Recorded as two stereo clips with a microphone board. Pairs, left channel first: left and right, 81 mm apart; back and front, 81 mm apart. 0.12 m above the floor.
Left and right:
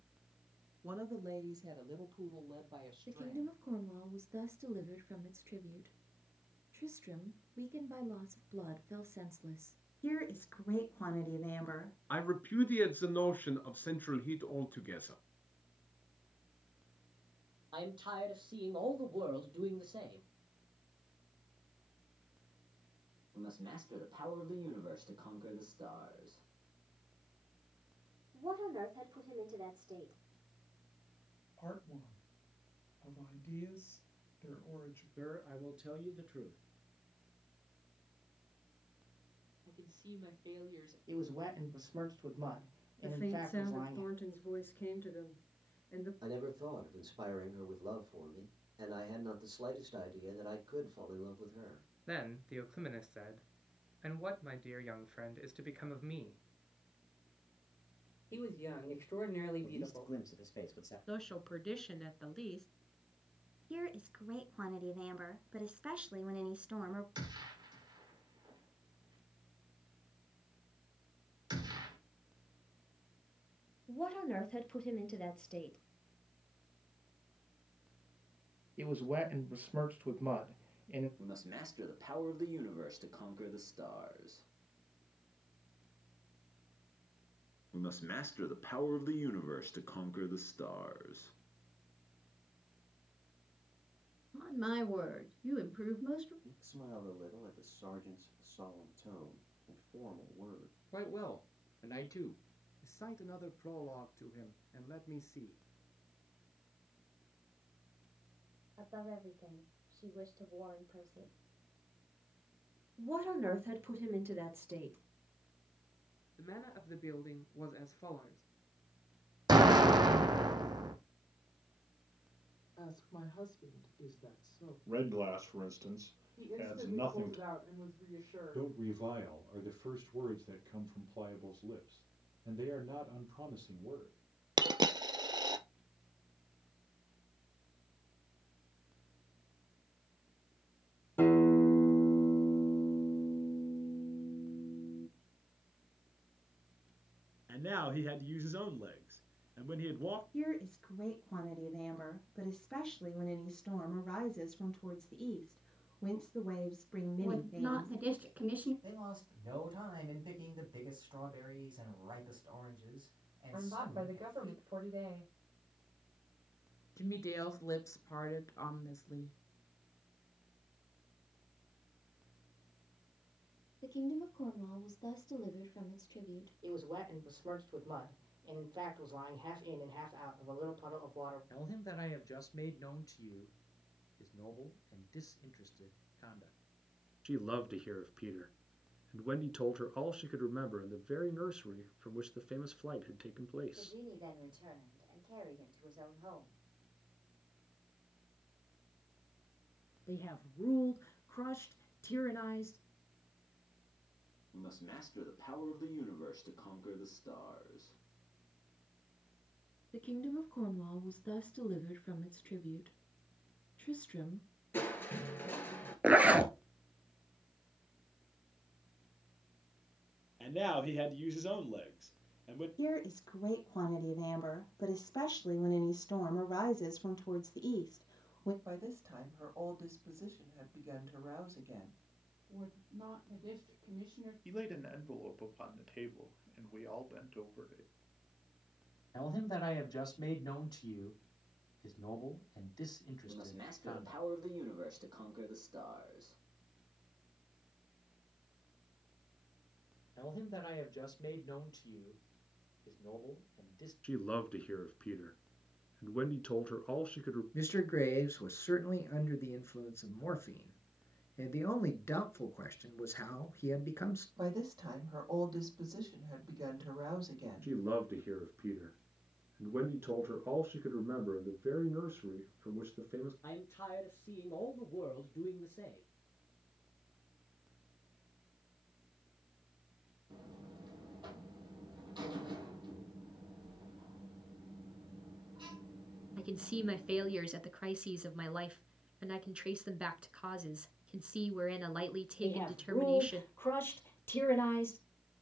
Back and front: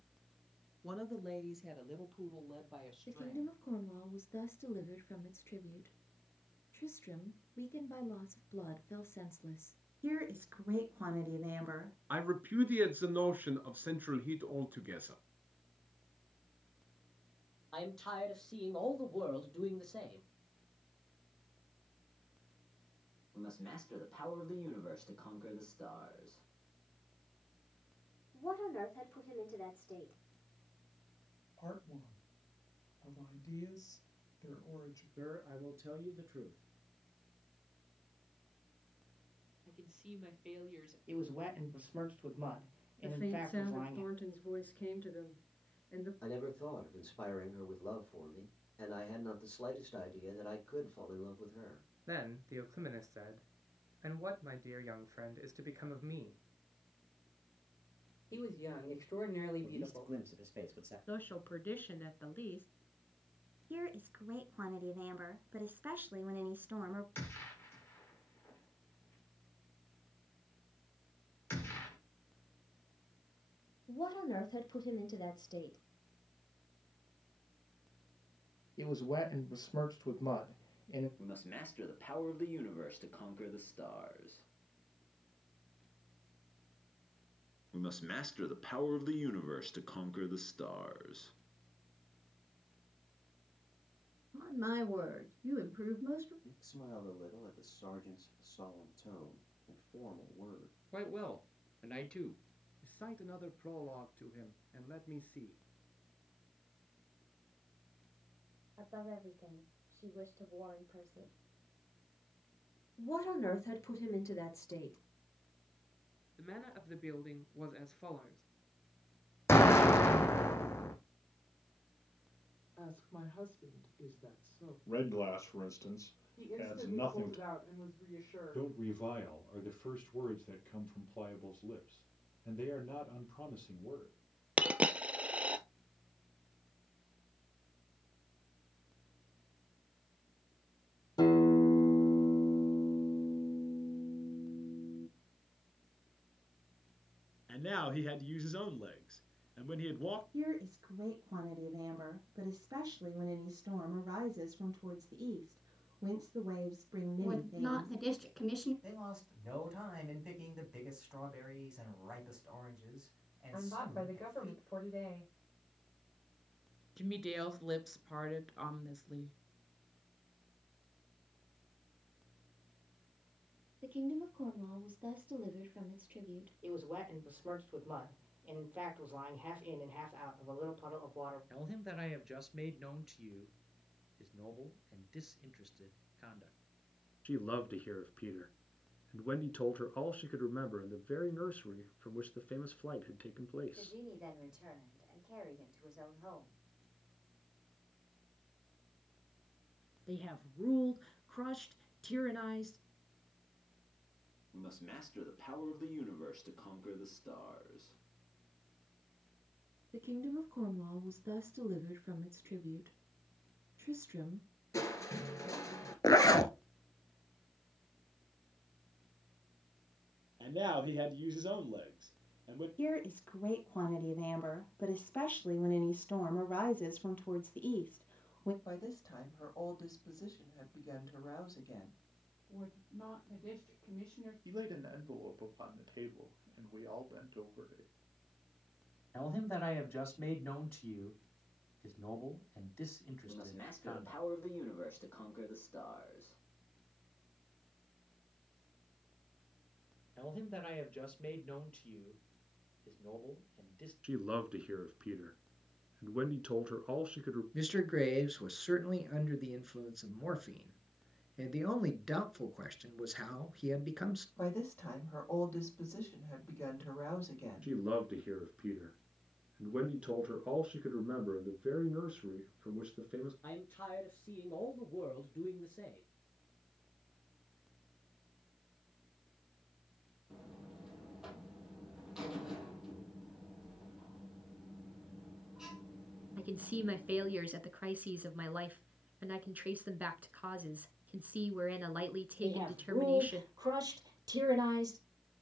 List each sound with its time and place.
0.8 s a woman speaking: 95° right, 1.1 m; by 3.6 s 85° right, 4.5 m
3.1 s a woman speaking: 135° right, 1.5 m
10.0 s a woman speaking: 45° left, 2.0 m
12.1 s a man speaking: 45° left, 1.2 m
17.7 s a man speaking: 95° right, 4 m
23.3 s a man speaking: 100° right, 6 m
28.3 s a woman speaking: 110° right, 6.5 m
31.6 s a man speaking: 145° left, 3 m
35.2 s a man speaking: 20° right, 1.8 m
39.6 s a woman speaking: 80° right, 3.5 m
41.1 s a man speaking: 70° right, 3 m
43.0 s a woman speaking: 125° left, 1.9 m
46.2 s a man speaking: 105° right, 5.5 m
52.1 s a man speaking: 15° right, 1.5 m
58.3 s a man speaking: 140° left, 3 m
59.6 s a man speaking: 55° left, 2.5 m
61.1 s a woman speaking: 165° left, 1.4 m
63.7 s a woman speaking: 30° right, 1.1 m
67.2 s a gunshot: 115° right, 6 m
73.9 s a woman speaking: 165° left, 2 m
78.8 s a man speaking: 155° right, 2.5 m
81.2 s a man speaking: 115° right, 2 m
87.7 s a man speaking: 100° left, 1.2 m
94.3 s a woman speaking: 15° right, 1.8 m
96.4 s a man speaking: 135° right, 3 m
100.9 s a man speaking: 105° left, 1.9 m
102.8 s a man speaking: 120° left, 1.6 m
108.8 s a woman speaking: 50° right, 3.5 m
113.0 s a woman speaking: 140° right, 2.5 m
116.4 s a woman speaking: 100° left, 1.6 m
119.5 s an explosion: 120° right, 1.1 m
122.8 s a woman speaking: 105° left, 4 m
124.9 s a man speaking: 135° right, 3 m
126.4 s a woman speaking: 130° right, 4.5 m
128.5 s a man speaking: 110° right, 4.5 m
134.6 s a dropped coin: 70° right, 0.6 m
141.2 s a guitar: 150° left, 1.6 m
147.5 s a man speaking: 105° right, 1.2 m
150.3 s a woman speaking: 15° left, 2 m
157.2 s a woman speaking: 90° right, 1.5 m
158.8 s a man speaking: 80° right, 7 m
163.5 s a woman speaking: 95° right, 7 m
167.0 s a woman speaking: 90° left, 1.5 m
173.8 s a woman speaking: 70° left, 3.5 m
176.6 s a man speaking: 70° right, 4.5 m
181.5 s a man speaking: 85° left, 1.8 m
187.2 s a man speaking: 155° right, 1.1 m
193.8 s a woman speaking: 80° right, 7 m
200.1 s a man speaking: 95° left, 1.2 m
204.5 s a man speaking: 100° left, 2.5 m
209.9 s a woman speaking: 30° left, 1.4 m
214.7 s crushing: 145° left, 2 m
216.0 s a zipper: 160° right, 1.0 m
220.4 s a man speaking: 5° right, 2.5 m
222.8 s a woman speaking: 115° left, 3 m
228.6 s a woman speaking: 140° right, 3.5 m
232.5 s a woman speaking: 100° right, 4.5 m
234.4 s a man speaking: 5° right, 2.5 m
239.1 s a man speaking: 110° left, 4 m
243.3 s a man speaking: 115° right, 4.5 m
250.2 s a man speaking: 110° left, 3.5 m
254.0 s a man speaking: 50° left, 1.1 m
257.5 s a man speaking: 85° left, 1.6 m
264.4 s a woman speaking: 115° right, 5.5 m
267.6 s a man speaking: 65° right, 1.7 m
273.4 s a man speaking: 125° left, 1.5 m
280.3 s a buzzer: 80° right, 3.5 m
286.4 s a woman speaking: 35° right, 1.2 m
292.4 s a man speaking: 30° left, 3.5 m